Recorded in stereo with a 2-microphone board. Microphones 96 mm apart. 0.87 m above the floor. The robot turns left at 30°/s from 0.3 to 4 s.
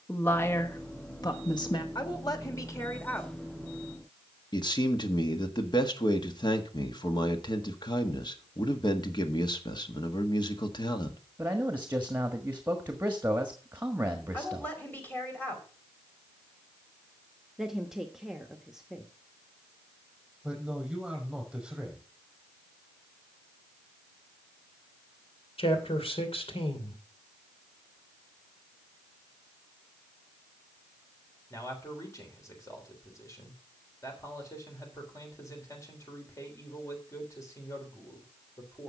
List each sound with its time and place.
0.1 s a woman speaking: 155° left, 1.2 m; by 1.9 s 105° left, 1.2 m
1.9 s a woman speaking: 60° left, 1.8 m; by 3.3 s 20° left, 1.8 m
4.5 s a man speaking: 50° left (ahead or behind), 1.6 m
11.4 s a man speaking: 20° right (ahead or behind), 1.4 m
14.3 s a woman speaking: 20° left (ahead or behind), 3.5 m
17.6 s a woman speaking: 5° right (ahead or behind), 1.1 m
20.4 s a man speaking: 10° right (ahead or behind), 5.5 m
25.6 s a man speaking: 75° left (ahead or behind), 2.5 m
31.5 s a man speaking: 35° left (ahead or behind), 3.5 m